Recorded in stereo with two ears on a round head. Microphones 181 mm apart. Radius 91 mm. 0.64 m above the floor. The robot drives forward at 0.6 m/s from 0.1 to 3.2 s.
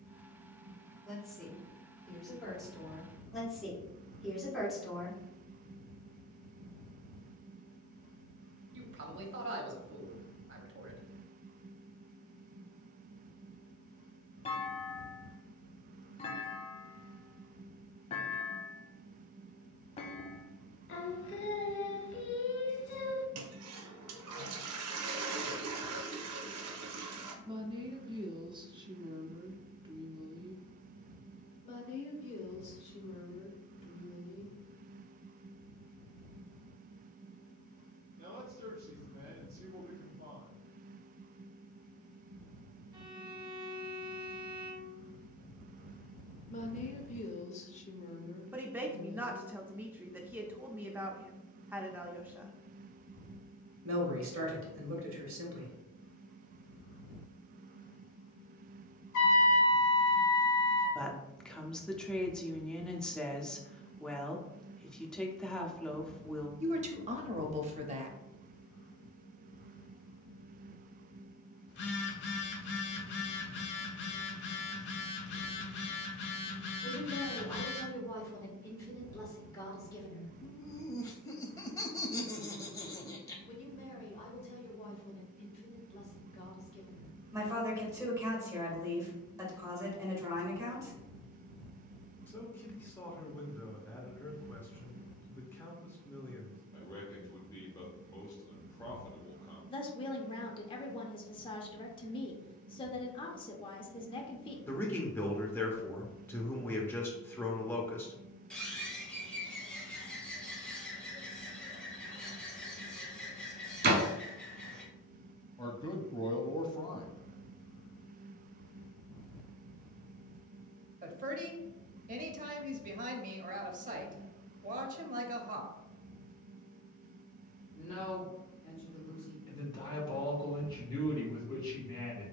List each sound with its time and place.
1.1 s a woman speaking: centre (ahead or behind), 1.7 m
3.3 s a woman speaking: centre (ahead or behind), 1.7 m
8.7 s a man speaking: 60° right (ahead or behind), 0.9 m
14.4 s a clunk: 30° left (ahead or behind), 0.6 m
20.9 s singing: 55° left (ahead or behind), 0.7 m
23.4 s a toilet flushing: 75° right (ahead or behind), 0.5 m
27.4 s a woman speaking: 20° right (ahead or behind), 0.7 m
31.6 s a woman speaking: 30° left (ahead or behind), 1.8 m
38.2 s a man speaking: 45° right (ahead or behind), 1.2 m
42.9 s a violin: 20° right (ahead or behind), 0.5 m
46.5 s a woman speaking: 35° left (ahead or behind), 0.6 m
48.5 s a woman speaking: 10° right (ahead or behind), 0.6 m
53.8 s a man speaking: 70° right (ahead or behind), 1.4 m
59.1 s a trumpet: 60° left (ahead or behind), 1.2 m
61.0 s a woman speaking: 5° left (ahead or behind), 0.7 m
66.6 s a woman speaking: 35° right (ahead or behind), 0.6 m
71.7 s a phone buzzing: 55° left (ahead or behind), 1.0 m
76.8 s a woman speaking: 15° left (ahead or behind), 1.4 m
80.4 s laughter: 15° left (ahead or behind), 0.6 m
83.5 s a woman speaking: 30° left (ahead or behind), 1.2 m
87.3 s a woman speaking: 15° right (ahead or behind), 1.2 m
92.3 s a man speaking: 10° left (ahead or behind), 0.9 m
96.7 s a man speaking: 15° left (ahead or behind), 0.8 m
99.7 s a woman speaking: 25° left (ahead or behind), 0.7 m
104.7 s a man speaking: 10° left (ahead or behind), 0.8 m
108.5 s a bird: 5° left (ahead or behind), 1.7 m
113.8 s a door slam: 45° right (ahead or behind), 0.7 m
115.6 s a man speaking: 20° left (ahead or behind), 0.6 m
121.0 s a woman speaking: 40° right (ahead or behind), 0.6 m
127.8 s a woman speaking: 30° left (ahead or behind), 0.9 m
129.5 s a man speaking: 20° left (ahead or behind), 1.9 m